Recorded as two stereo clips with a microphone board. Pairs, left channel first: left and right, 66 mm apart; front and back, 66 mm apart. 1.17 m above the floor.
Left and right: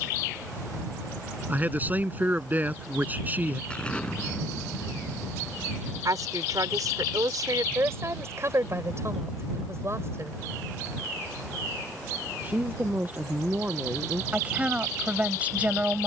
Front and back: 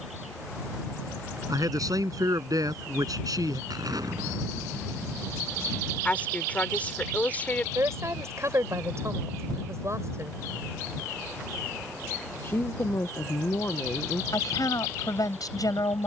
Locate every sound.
1.5 s a man speaking: 155° right
3.7 s an explosion: 165° left
6.0 s a woman speaking: 65° right
7.8 s a woman speaking: 135° right
12.4 s a woman speaking: 35° right
14.3 s a woman speaking: 20° right